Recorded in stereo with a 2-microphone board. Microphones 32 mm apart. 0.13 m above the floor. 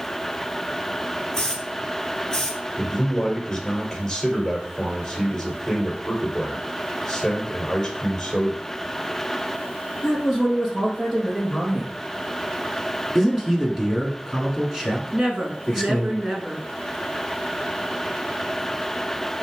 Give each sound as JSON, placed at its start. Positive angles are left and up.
{"t": 1.3, "sound": "a hiss", "side_deg": 15, "distance_m": 1.7}
{"t": 2.8, "sound": "a man speaking", "side_deg": 15, "distance_m": 3.0}
{"t": 10.0, "sound": "a man speaking", "side_deg": -15, "distance_m": 3.0}
{"t": 13.2, "sound": "a man speaking", "side_deg": -15, "distance_m": 1.7}
{"t": 15.1, "sound": "a woman speaking", "side_deg": -25, "distance_m": 1.7}